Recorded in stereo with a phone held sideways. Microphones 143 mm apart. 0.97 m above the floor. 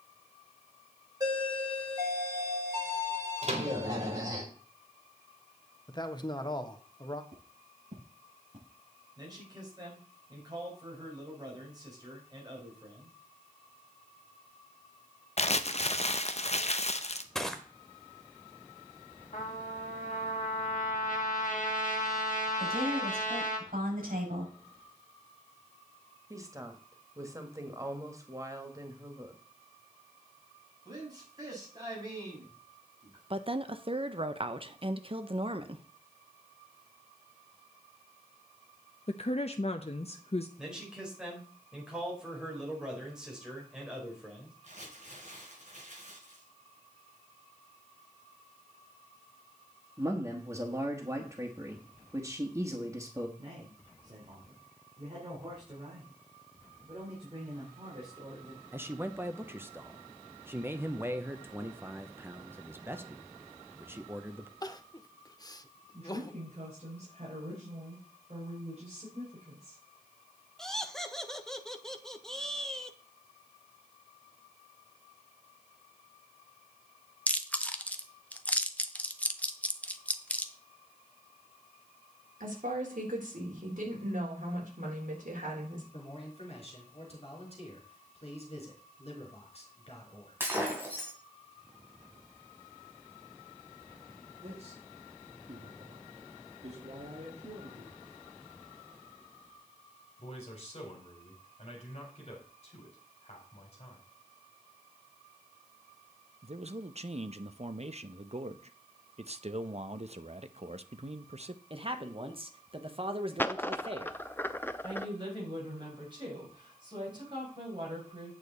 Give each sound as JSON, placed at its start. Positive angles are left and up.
{"t": 1.2, "sound": "a doorbell", "side_deg": -25, "distance_m": 6.5}
{"t": 3.4, "sound": "a microwave", "side_deg": -50, "distance_m": 2.5}
{"t": 5.9, "sound": "a man speaking", "side_deg": 30, "distance_m": 1.1}
{"t": 7.3, "sound": "footsteps", "side_deg": -55, "distance_m": 7.0}
{"t": 9.2, "sound": "a man speaking", "side_deg": -30, "distance_m": 5.0}
{"t": 15.4, "sound": "crumpling", "side_deg": 50, "distance_m": 0.7}
{"t": 17.4, "sound": "crushing", "side_deg": 5, "distance_m": 1.0}
{"t": 19.3, "sound": "a trumpet", "side_deg": 60, "distance_m": 1.7}
{"t": 22.6, "sound": "a woman speaking", "side_deg": -80, "distance_m": 5.5}
{"t": 26.3, "sound": "a woman speaking", "side_deg": -20, "distance_m": 1.6}
{"t": 30.9, "sound": "a man speaking", "side_deg": -25, "distance_m": 6.0}
{"t": 33.3, "sound": "a woman speaking", "side_deg": -40, "distance_m": 0.8}
{"t": 39.1, "sound": "a woman speaking", "side_deg": 45, "distance_m": 0.6}
{"t": 40.6, "sound": "a man speaking", "side_deg": -5, "distance_m": 4.0}
{"t": 44.6, "sound": "crumpling", "side_deg": -55, "distance_m": 5.0}
{"t": 50.0, "sound": "a man speaking", "side_deg": -20, "distance_m": 1.2}
{"t": 53.4, "sound": "a man speaking", "side_deg": -35, "distance_m": 4.0}
{"t": 58.7, "sound": "a man speaking", "side_deg": -15, "distance_m": 0.8}
{"t": 64.6, "sound": "crying", "side_deg": 25, "distance_m": 0.6}
{"t": 65.9, "sound": "a woman speaking", "side_deg": -45, "distance_m": 4.5}
{"t": 70.6, "sound": "laughter", "side_deg": 5, "distance_m": 1.0}
{"t": 77.3, "sound": "chewing", "side_deg": 10, "distance_m": 0.7}
{"t": 82.4, "sound": "a woman speaking", "side_deg": -65, "distance_m": 4.0}
{"t": 85.9, "sound": "a man speaking", "side_deg": 45, "distance_m": 5.0}
{"t": 90.4, "sound": "breaking glass", "side_deg": -15, "distance_m": 2.5}
{"t": 94.4, "sound": "a man speaking", "side_deg": -50, "distance_m": 2.0}
{"t": 100.2, "sound": "a man speaking", "side_deg": 45, "distance_m": 4.0}
{"t": 106.4, "sound": "a man speaking", "side_deg": -50, "distance_m": 0.7}
{"t": 111.7, "sound": "a man speaking", "side_deg": -40, "distance_m": 1.1}
{"t": 113.4, "sound": "a dropped coin", "side_deg": 15, "distance_m": 0.5}
{"t": 114.8, "sound": "a woman speaking", "side_deg": -35, "distance_m": 6.5}